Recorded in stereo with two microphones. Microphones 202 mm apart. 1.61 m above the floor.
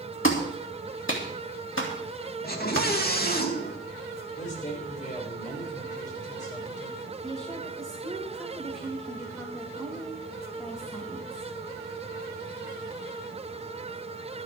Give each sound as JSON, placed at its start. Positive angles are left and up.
{"t": 0.2, "sound": "a clap", "side_deg": 80, "distance_m": 2.5}
{"t": 2.4, "sound": "a scream", "side_deg": 50, "distance_m": 2.5}
{"t": 4.4, "sound": "a woman speaking", "side_deg": 40, "distance_m": 6.0}
{"t": 7.2, "sound": "a woman speaking", "side_deg": 0, "distance_m": 2.5}